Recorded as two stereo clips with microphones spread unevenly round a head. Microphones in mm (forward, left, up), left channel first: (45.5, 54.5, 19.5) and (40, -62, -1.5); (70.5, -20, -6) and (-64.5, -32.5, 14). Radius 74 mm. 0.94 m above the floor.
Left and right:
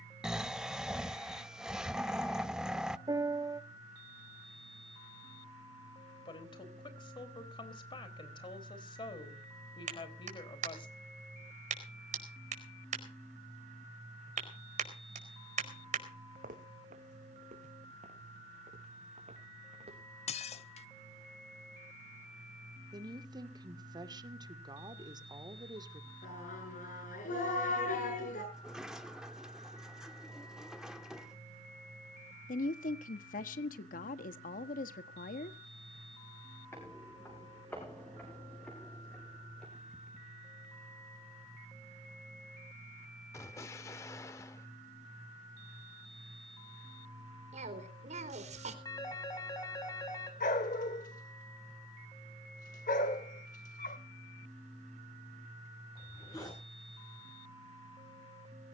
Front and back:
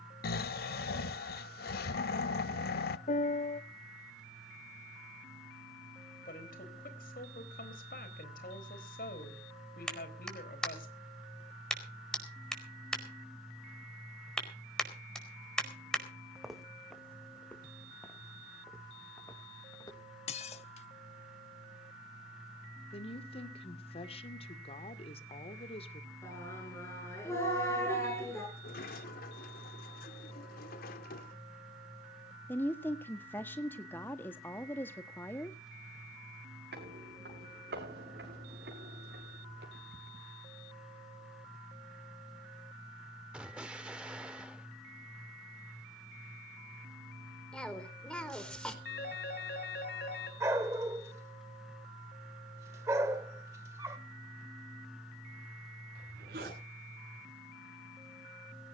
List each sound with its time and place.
0.2 s snoring: 5° right, 1.0 m
3.1 s a piano: 30° right, 1.6 m
6.2 s a woman speaking: 40° left, 4 m
9.9 s a clap: 80° right, 4.5 m
16.4 s footsteps: 90° right, 2.5 m; by 20.0 s 60° right, 6 m
20.3 s dishes clattering: 60° left, 0.6 m
22.9 s a woman speaking: 40° right, 2 m
26.2 s singing: 80° left, 8 m
28.5 s a sliding door: 10° right, 1.8 m
32.5 s a woman speaking: 80° left, 1.4 m
36.7 s footsteps: 165° left, 9 m; by 40.2 s 175° left, 9.5 m
43.3 s an explosion: 120° left, 0.6 m
47.5 s a cough: 75° right, 4 m
48.9 s a phone ringing: 30° left, 4.5 m
50.4 s a dog barking: 115° left, 1.5 m
56.0 s a zipper: 155° left, 9 m